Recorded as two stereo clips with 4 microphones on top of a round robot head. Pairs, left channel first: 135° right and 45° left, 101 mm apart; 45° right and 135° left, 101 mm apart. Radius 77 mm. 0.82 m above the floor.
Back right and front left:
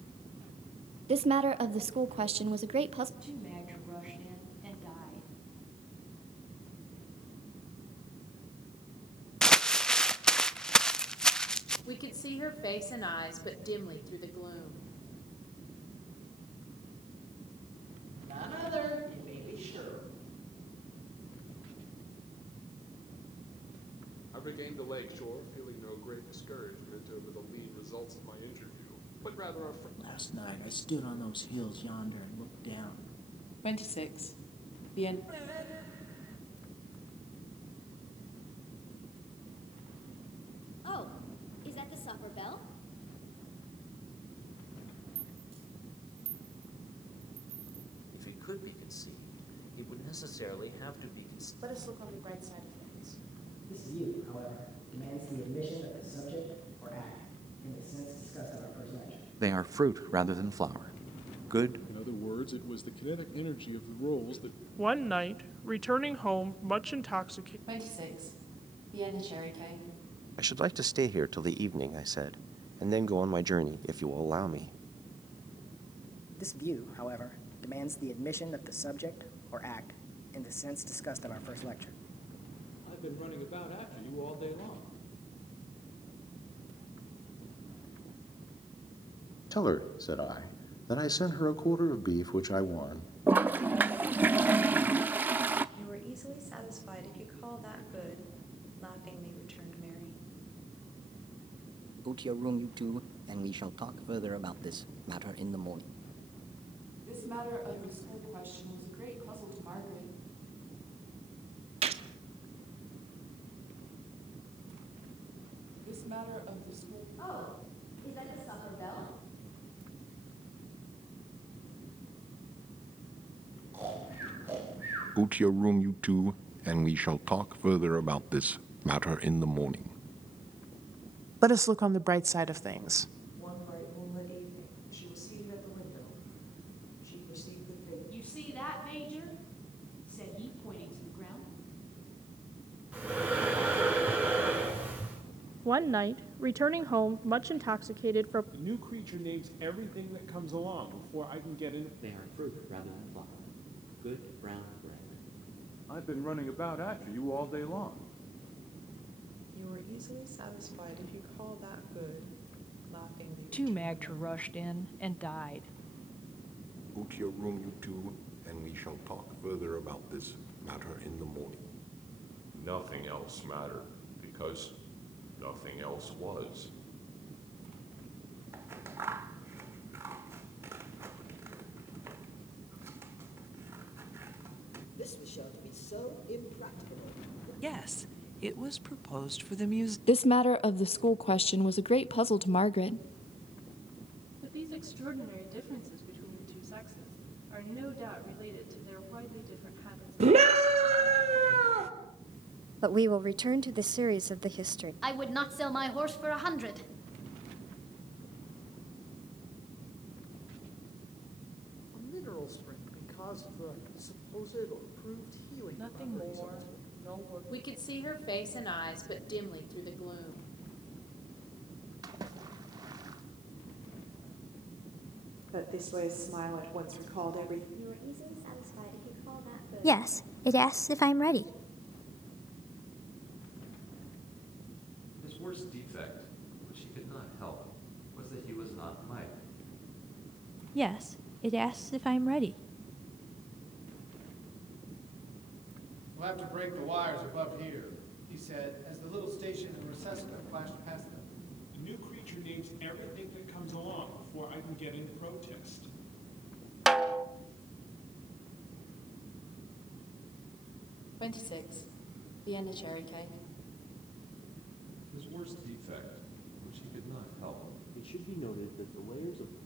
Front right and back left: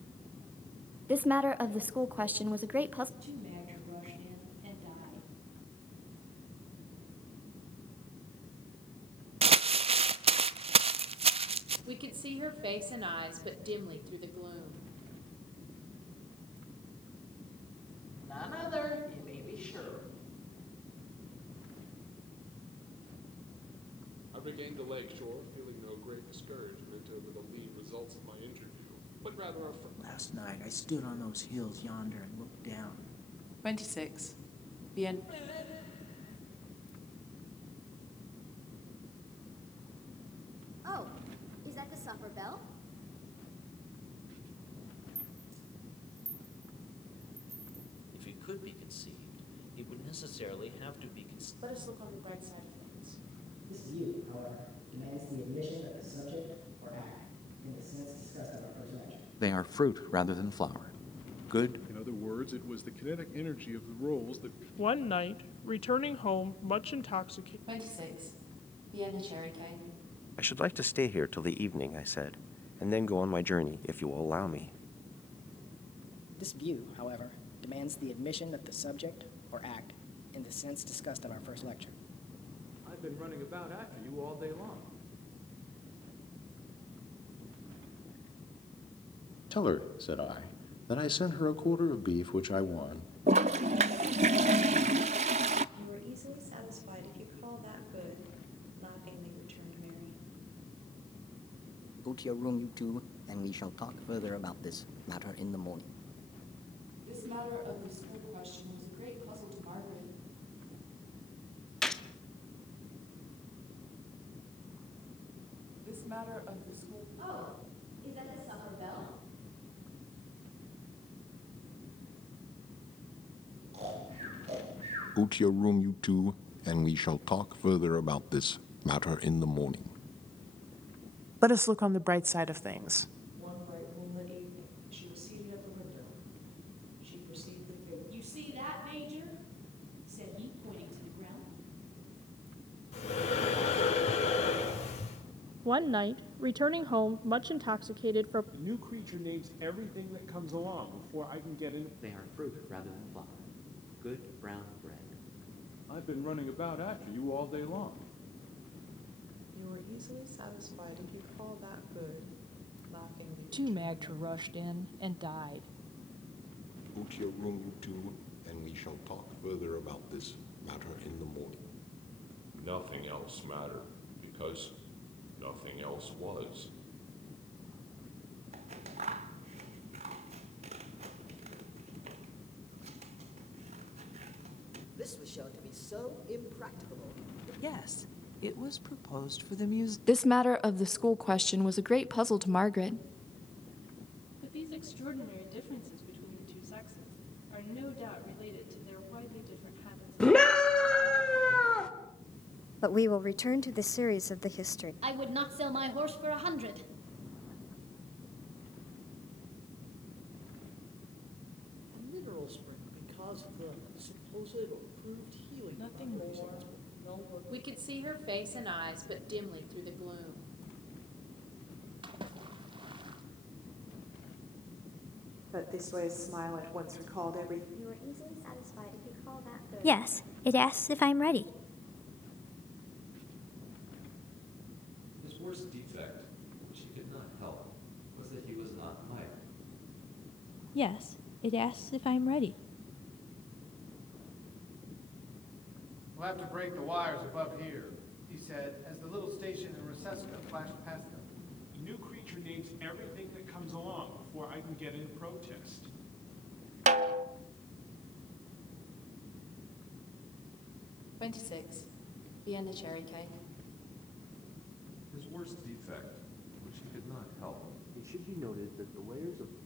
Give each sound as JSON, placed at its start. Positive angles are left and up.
{"t": 1.1, "sound": "a woman speaking", "azimuth_deg": 65, "distance_m": 1.4}
{"t": 3.2, "sound": "a woman speaking", "azimuth_deg": 130, "distance_m": 8.0}
{"t": 9.4, "sound": "crumpling", "azimuth_deg": 140, "distance_m": 0.9}
{"t": 11.9, "sound": "a woman speaking", "azimuth_deg": 175, "distance_m": 3.0}
{"t": 18.1, "sound": "a woman speaking", "azimuth_deg": 40, "distance_m": 9.0}
{"t": 24.3, "sound": "a man speaking", "azimuth_deg": 170, "distance_m": 3.5}
{"t": 30.0, "sound": "a man speaking", "azimuth_deg": -105, "distance_m": 1.9}
{"t": 33.6, "sound": "a woman speaking", "azimuth_deg": -135, "distance_m": 2.0}
{"t": 35.3, "sound": "singing", "azimuth_deg": -20, "distance_m": 6.5}
{"t": 40.8, "sound": "a woman speaking", "azimuth_deg": -165, "distance_m": 2.5}
{"t": 45.1, "sound": "a rattle", "azimuth_deg": 75, "distance_m": 3.0}
{"t": 48.1, "sound": "a man speaking", "azimuth_deg": -80, "distance_m": 3.5}
{"t": 51.6, "sound": "a woman speaking", "azimuth_deg": 100, "distance_m": 4.5}
{"t": 53.7, "sound": "a man speaking", "azimuth_deg": 150, "distance_m": 9.5}
{"t": 59.4, "sound": "a man speaking", "azimuth_deg": -5, "distance_m": 1.1}
{"t": 61.9, "sound": "a man speaking", "azimuth_deg": -115, "distance_m": 1.4}
{"t": 64.8, "sound": "a woman speaking", "azimuth_deg": -45, "distance_m": 1.0}
{"t": 67.7, "sound": "a woman speaking", "azimuth_deg": 95, "distance_m": 7.0}
{"t": 70.4, "sound": "a man speaking", "azimuth_deg": 20, "distance_m": 0.5}
{"t": 76.4, "sound": "a man speaking", "azimuth_deg": -70, "distance_m": 1.6}
{"t": 82.8, "sound": "a man speaking", "azimuth_deg": -155, "distance_m": 3.0}
{"t": 89.5, "sound": "a man speaking", "azimuth_deg": -85, "distance_m": 1.7}
{"t": 93.3, "sound": "a toilet flushing", "azimuth_deg": 120, "distance_m": 0.5}
{"t": 95.8, "sound": "a woman speaking", "azimuth_deg": 130, "distance_m": 5.5}
{"t": 102.0, "sound": "a man speaking", "azimuth_deg": 5, "distance_m": 0.9}
{"t": 107.1, "sound": "a woman speaking", "azimuth_deg": 115, "distance_m": 9.5}
{"t": 111.8, "sound": "a gunshot", "azimuth_deg": 40, "distance_m": 1.8}
{"t": 115.8, "sound": "a woman speaking", "azimuth_deg": 65, "distance_m": 5.5}
{"t": 117.2, "sound": "a woman speaking", "azimuth_deg": 160, "distance_m": 8.0}
{"t": 123.7, "sound": "snoring", "azimuth_deg": 115, "distance_m": 8.0}
{"t": 125.2, "sound": "a man speaking", "azimuth_deg": -25, "distance_m": 0.5}
{"t": 131.4, "sound": "a woman speaking", "azimuth_deg": 85, "distance_m": 0.5}
{"t": 133.4, "sound": "a woman speaking", "azimuth_deg": 165, "distance_m": 8.5}
{"t": 138.1, "sound": "a woman speaking", "azimuth_deg": 145, "distance_m": 7.0}
{"t": 142.9, "sound": "breathing", "azimuth_deg": -30, "distance_m": 6.0}
{"t": 145.7, "sound": "a woman speaking", "azimuth_deg": 100, "distance_m": 0.5}
{"t": 148.5, "sound": "a man speaking", "azimuth_deg": 90, "distance_m": 1.7}
{"t": 152.0, "sound": "a man speaking", "azimuth_deg": 55, "distance_m": 3.0}
{"t": 155.9, "sound": "a man speaking", "azimuth_deg": -70, "distance_m": 1.4}
{"t": 159.6, "sound": "a woman speaking", "azimuth_deg": 90, "distance_m": 3.5}
{"t": 163.5, "sound": "a woman speaking", "azimuth_deg": 150, "distance_m": 0.9}
{"t": 166.9, "sound": "a man speaking", "azimuth_deg": -25, "distance_m": 2.5}
{"t": 172.5, "sound": "a man speaking", "azimuth_deg": 100, "distance_m": 3.0}
{"t": 178.5, "sound": "scissors", "azimuth_deg": 115, "distance_m": 0.9}
{"t": 185.0, "sound": "a man speaking", "azimuth_deg": -135, "distance_m": 3.5}
{"t": 187.6, "sound": "a woman speaking", "azimuth_deg": -45, "distance_m": 0.9}
{"t": 190.1, "sound": "a woman speaking", "azimuth_deg": -130, "distance_m": 0.7}
{"t": 194.4, "sound": "a woman speaking", "azimuth_deg": -10, "distance_m": 6.5}
{"t": 200.2, "sound": "a scream", "azimuth_deg": 35, "distance_m": 3.0}
{"t": 202.8, "sound": "a woman speaking", "azimuth_deg": 10, "distance_m": 0.7}
{"t": 205.0, "sound": "a woman speaking", "azimuth_deg": 135, "distance_m": 2.5}
{"t": 211.9, "sound": "a man speaking", "azimuth_deg": 165, "distance_m": 3.0}
{"t": 215.8, "sound": "a woman speaking", "azimuth_deg": -30, "distance_m": 6.0}
{"t": 217.5, "sound": "a woman speaking", "azimuth_deg": 180, "distance_m": 3.0}
{"t": 222.0, "sound": "a splash", "azimuth_deg": 100, "distance_m": 2.5}
{"t": 225.5, "sound": "a woman speaking", "azimuth_deg": 75, "distance_m": 3.5}
{"t": 227.8, "sound": "a woman speaking", "azimuth_deg": 35, "distance_m": 5.0}
{"t": 229.8, "sound": "a woman speaking", "azimuth_deg": -100, "distance_m": 0.7}
{"t": 235.2, "sound": "a man speaking", "azimuth_deg": 150, "distance_m": 10.0}
{"t": 240.8, "sound": "a woman speaking", "azimuth_deg": -45, "distance_m": 0.5}
{"t": 246.2, "sound": "a man speaking", "azimuth_deg": 60, "distance_m": 7.5}
{"t": 251.7, "sound": "a man speaking", "azimuth_deg": -145, "distance_m": 6.5}
{"t": 256.9, "sound": "a snare drum", "azimuth_deg": 135, "distance_m": 1.2}
{"t": 261.2, "sound": "a woman speaking", "azimuth_deg": -90, "distance_m": 4.0}
{"t": 265.1, "sound": "a man speaking", "azimuth_deg": 40, "distance_m": 5.5}
{"t": 267.9, "sound": "a man speaking", "azimuth_deg": -165, "distance_m": 2.5}